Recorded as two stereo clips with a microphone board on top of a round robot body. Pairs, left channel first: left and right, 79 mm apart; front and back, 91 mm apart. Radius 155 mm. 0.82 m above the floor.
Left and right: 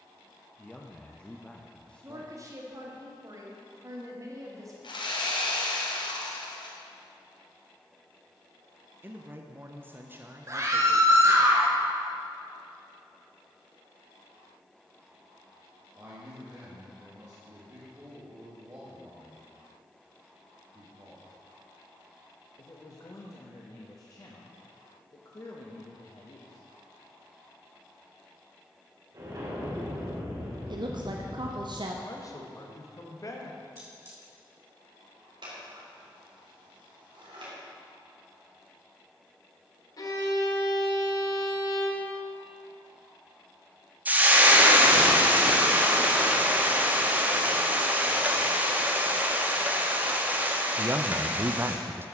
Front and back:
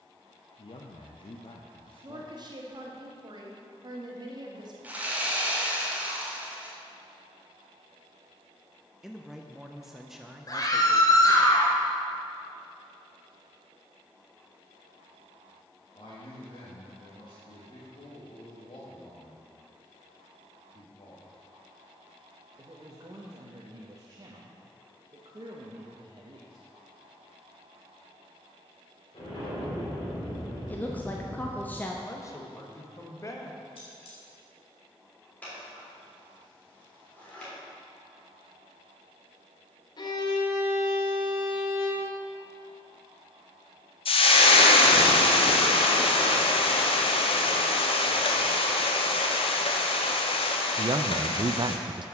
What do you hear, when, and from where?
0.6 s a man speaking: 15° left, 0.8 m
2.0 s a woman speaking: 140° right, 1.7 m
4.8 s sawing: 105° left, 1.7 m
9.0 s a man speaking: 100° right, 0.9 m
10.5 s a scream: 45° right, 1.5 m
15.9 s a man speaking: 35° right, 2 m
22.6 s a man speaking: 135° left, 1.1 m
29.1 s an explosion: 40° right, 3 m
30.7 s a woman speaking: 70° right, 0.8 m
32.0 s a man speaking: 50° left, 1.5 m
33.8 s cutlery clinking: 25° right, 3.5 m
35.4 s scissors: 75° right, 3.5 m
40.0 s a violin: 45° left, 1.2 m
44.0 s frying: 20° right, 0.9 m
50.8 s a man speaking: 150° right, 0.5 m